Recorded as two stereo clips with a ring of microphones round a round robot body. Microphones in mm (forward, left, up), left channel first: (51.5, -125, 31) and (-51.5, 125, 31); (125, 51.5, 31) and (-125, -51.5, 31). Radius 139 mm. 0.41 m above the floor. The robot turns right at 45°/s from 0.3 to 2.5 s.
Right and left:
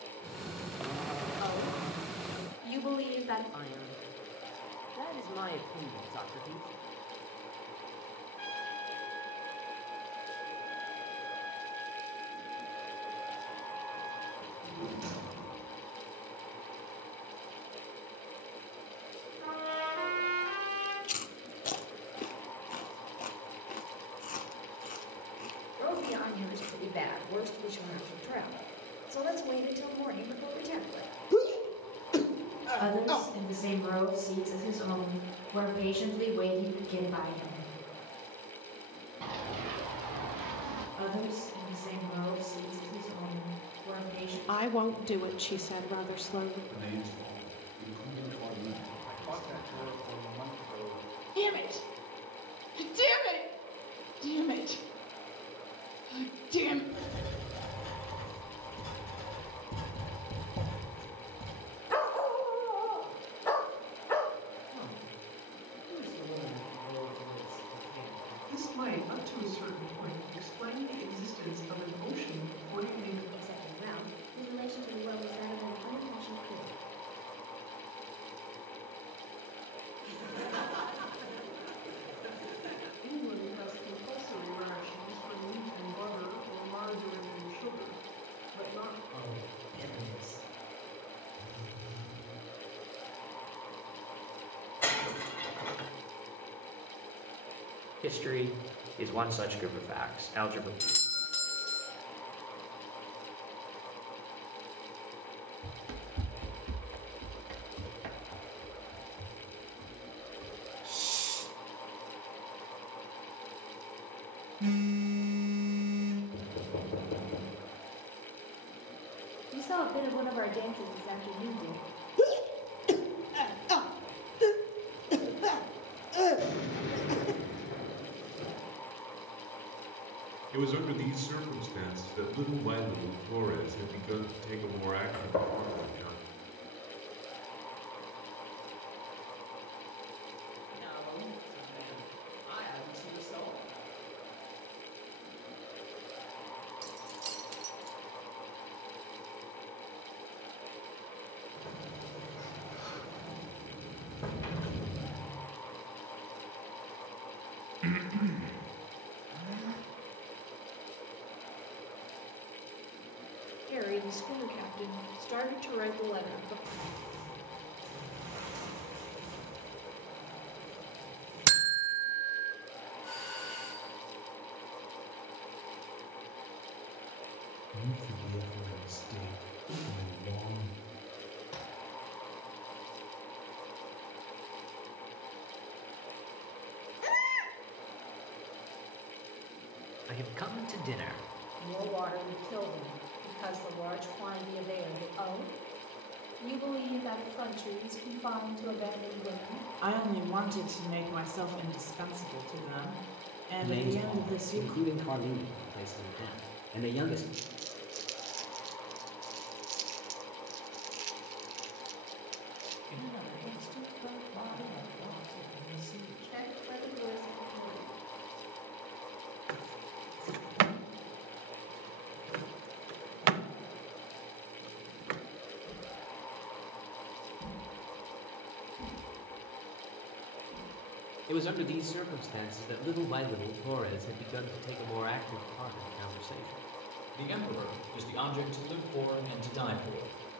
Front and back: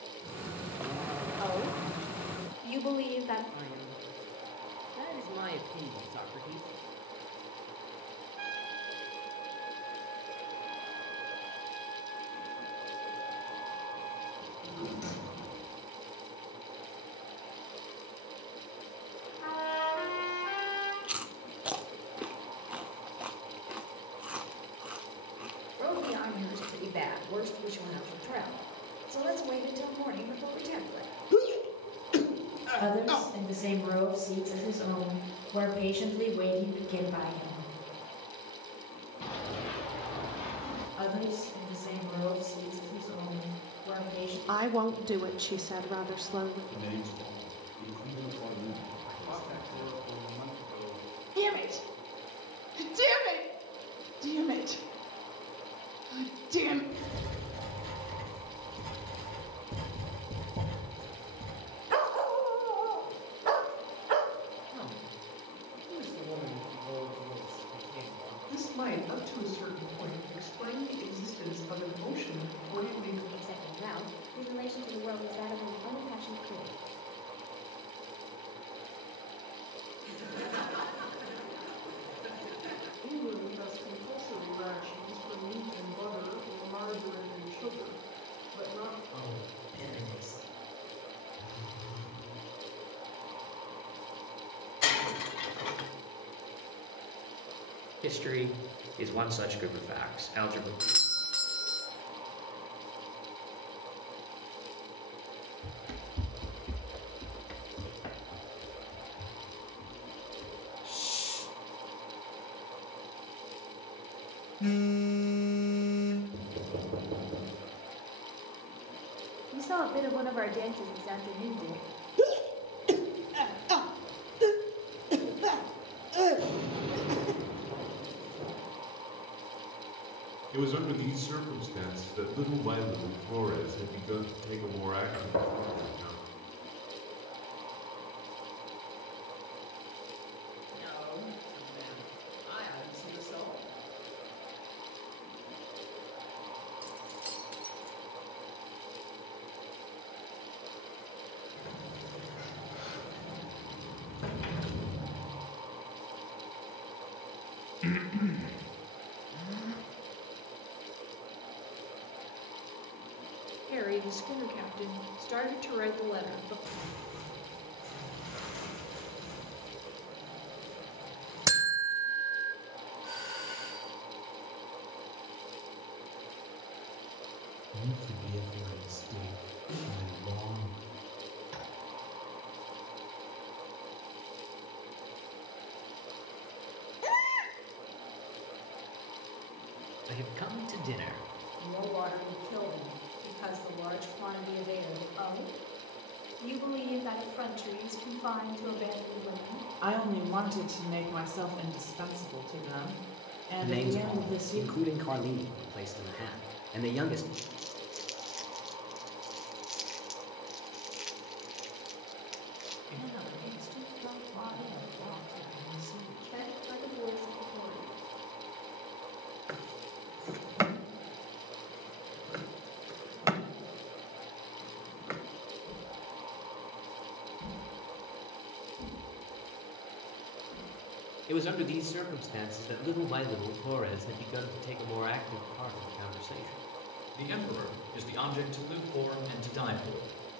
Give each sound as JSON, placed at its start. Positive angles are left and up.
{"t": 1.4, "sound": "a woman speaking", "azimuth_deg": -85, "distance_m": 1.3}
{"t": 3.5, "sound": "a man speaking", "azimuth_deg": -140, "distance_m": 1.0}
{"t": 8.4, "sound": "a trumpet", "azimuth_deg": -135, "distance_m": 3.0}
{"t": 14.4, "sound": "a drawer", "azimuth_deg": 85, "distance_m": 3.0}
{"t": 19.4, "sound": "a trumpet", "azimuth_deg": 65, "distance_m": 4.0}
{"t": 21.0, "sound": "chewing", "azimuth_deg": -75, "distance_m": 0.5}
{"t": 25.8, "sound": "a woman speaking", "azimuth_deg": -110, "distance_m": 2.0}
{"t": 31.3, "sound": "a shout", "azimuth_deg": 5, "distance_m": 1.3}
{"t": 32.8, "sound": "a woman speaking", "azimuth_deg": -35, "distance_m": 5.0}
{"t": 39.2, "sound": "running footsteps", "azimuth_deg": 95, "distance_m": 2.5}
{"t": 41.0, "sound": "a woman speaking", "azimuth_deg": 50, "distance_m": 5.0}
{"t": 44.5, "sound": "a woman speaking", "azimuth_deg": -105, "distance_m": 0.8}
{"t": 46.7, "sound": "a man speaking", "azimuth_deg": 85, "distance_m": 1.6}
{"t": 49.1, "sound": "a man speaking", "azimuth_deg": 35, "distance_m": 2.5}
{"t": 51.4, "sound": "a shout", "azimuth_deg": -105, "distance_m": 1.1}
{"t": 56.9, "sound": "writing", "azimuth_deg": -95, "distance_m": 5.0}
{"t": 61.9, "sound": "a dog barking", "azimuth_deg": -150, "distance_m": 0.9}
{"t": 64.7, "sound": "a man speaking", "azimuth_deg": -70, "distance_m": 2.0}
{"t": 68.5, "sound": "a woman speaking", "azimuth_deg": 75, "distance_m": 3.5}
{"t": 73.3, "sound": "a woman speaking", "azimuth_deg": 70, "distance_m": 2.0}
{"t": 80.0, "sound": "laughter", "azimuth_deg": 165, "distance_m": 1.2}
{"t": 83.0, "sound": "a woman speaking", "azimuth_deg": -85, "distance_m": 5.5}
{"t": 89.1, "sound": "a man speaking", "azimuth_deg": 30, "distance_m": 3.5}
{"t": 91.4, "sound": "a phone buzzing", "azimuth_deg": 35, "distance_m": 4.0}
{"t": 94.8, "sound": "breaking glass", "azimuth_deg": 15, "distance_m": 1.0}
{"t": 98.0, "sound": "a man speaking", "azimuth_deg": -170, "distance_m": 1.4}
{"t": 100.8, "sound": "a doorbell", "azimuth_deg": -80, "distance_m": 1.2}
{"t": 105.6, "sound": "running footsteps", "azimuth_deg": 165, "distance_m": 1.2}
{"t": 110.8, "sound": "a hiss", "azimuth_deg": 90, "distance_m": 0.8}
{"t": 114.6, "sound": "a phone buzzing", "azimuth_deg": 55, "distance_m": 3.5}
{"t": 116.3, "sound": "knocking", "azimuth_deg": -110, "distance_m": 0.9}
{"t": 119.5, "sound": "a woman speaking", "azimuth_deg": -95, "distance_m": 1.1}
{"t": 122.2, "sound": "a shout", "azimuth_deg": -110, "distance_m": 1.1}
{"t": 126.4, "sound": "an explosion", "azimuth_deg": -95, "distance_m": 1.2}
{"t": 130.5, "sound": "a man speaking", "azimuth_deg": 140, "distance_m": 1.9}
{"t": 135.1, "sound": "a gunshot", "azimuth_deg": -110, "distance_m": 4.5}
{"t": 140.7, "sound": "a man speaking", "azimuth_deg": -15, "distance_m": 3.5}
{"t": 146.8, "sound": "keys jangling", "azimuth_deg": 120, "distance_m": 0.9}
{"t": 151.6, "sound": "a sliding door", "azimuth_deg": 5, "distance_m": 1.8}
{"t": 157.8, "sound": "breathing", "azimuth_deg": 85, "distance_m": 1.3}
{"t": 163.7, "sound": "a woman speaking", "azimuth_deg": -15, "distance_m": 1.3}
{"t": 166.7, "sound": "tearing paper", "azimuth_deg": 40, "distance_m": 4.5}
{"t": 171.5, "sound": "a buzzer", "azimuth_deg": 125, "distance_m": 0.8}
{"t": 173.0, "sound": "a doorbell", "azimuth_deg": -50, "distance_m": 4.0}
{"t": 177.7, "sound": "a man speaking", "azimuth_deg": -105, "distance_m": 1.0}
{"t": 179.7, "sound": "a snare drum", "azimuth_deg": 20, "distance_m": 5.0}
{"t": 181.5, "sound": "tapping", "azimuth_deg": -135, "distance_m": 4.5}
{"t": 187.0, "sound": "a baby crying", "azimuth_deg": -40, "distance_m": 1.0}
{"t": 190.1, "sound": "a man speaking", "azimuth_deg": -165, "distance_m": 0.9}
{"t": 191.6, "sound": "a woman speaking", "azimuth_deg": 20, "distance_m": 1.4}
{"t": 195.2, "sound": "a woman speaking", "azimuth_deg": 5, "distance_m": 2.0}
{"t": 199.8, "sound": "a woman speaking", "azimuth_deg": 150, "distance_m": 1.4}
{"t": 203.6, "sound": "a man speaking", "azimuth_deg": -65, "distance_m": 1.2}
{"t": 207.3, "sound": "crumpling", "azimuth_deg": 115, "distance_m": 0.7}
{"t": 212.9, "sound": "a woman speaking", "azimuth_deg": -130, "distance_m": 2.0}
{"t": 216.2, "sound": "a woman speaking", "azimuth_deg": -50, "distance_m": 4.0}
{"t": 219.5, "sound": "a drawer", "azimuth_deg": 125, "distance_m": 0.6}
{"t": 225.7, "sound": "a whoosh", "azimuth_deg": 30, "distance_m": 6.0}
{"t": 231.3, "sound": "a man speaking", "azimuth_deg": -15, "distance_m": 1.1}
{"t": 237.2, "sound": "a man speaking", "azimuth_deg": -5, "distance_m": 2.0}